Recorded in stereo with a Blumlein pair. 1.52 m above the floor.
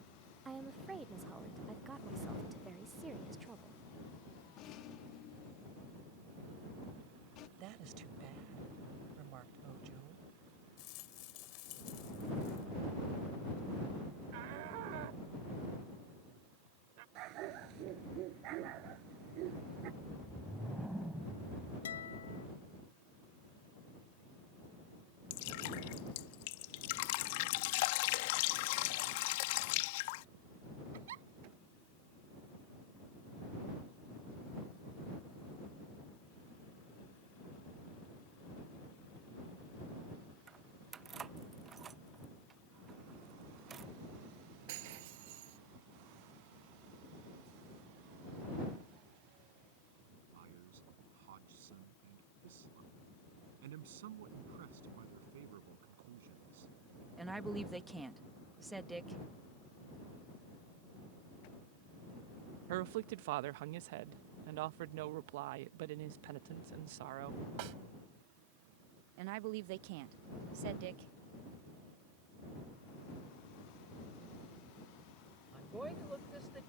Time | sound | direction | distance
0.5 | a woman speaking | 15° right | ?
4.6 | a rattle | 35° left | ?
7.6 | a woman speaking | 40° right | ?
10.8 | a rattle | 45° left | ?
14.3 | a shout | 50° right | ?
17.1 | a dog barking | 40° right | ?
20.0 | a whoosh | 5° right | ?
21.9 | a guitar | 65° left | ?
25.3 | dripping | 50° left | ?
30.9 | a giggle | 55° right | ?
40.5 | keys jangling | 20° right | ?
44.7 | breaking glass | 50° right | ?
50.3 | a man speaking | 55° right | ?
57.2 | a woman speaking | 5° right | ?
62.7 | a woman speaking | 50° right | ?
67.6 | a snare drum | 45° right | ?
69.2 | a woman speaking | 50° right | ?
75.5 | a woman speaking | 5° right | ?